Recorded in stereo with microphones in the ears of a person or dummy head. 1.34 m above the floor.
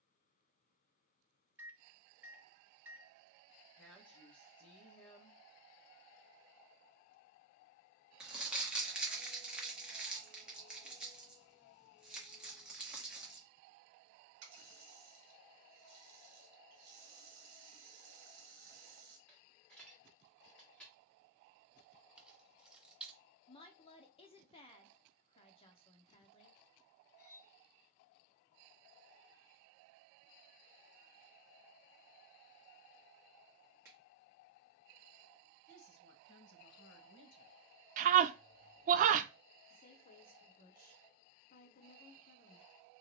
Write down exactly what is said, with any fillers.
Can't you see him? My blood isn't bad, cried Jocelyn proudly. This is what comes of a hard winter. Ah! Wah! Safe ways for Butch by Benevolent Government.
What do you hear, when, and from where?
1.6 s a microwave: 5° right (ahead or behind), 0.7 m
3.8 s a woman speaking: 5° left (ahead or behind), 1.0 m
8.2 s crumpling: 10° right (ahead or behind), 0.6 m
14.4 s a running tap: 70° right (ahead or behind), 0.9 m
19.3 s a dropped coin: 5° left (ahead or behind), 1.4 m
22.2 s keys jangling: 5° left (ahead or behind), 0.6 m
23.5 s a woman speaking: 20° left (ahead or behind), 0.6 m
27.2 s cutlery clinking: 50° right (ahead or behind), 2.0 m
33.9 s a finger snap: 20° right (ahead or behind), 1.8 m
35.7 s a woman speaking: 55° left (ahead or behind), 1.0 m
38.0 s a scream: 40° right (ahead or behind), 0.5 m
39.7 s a woman speaking: 45° left (ahead or behind), 0.7 m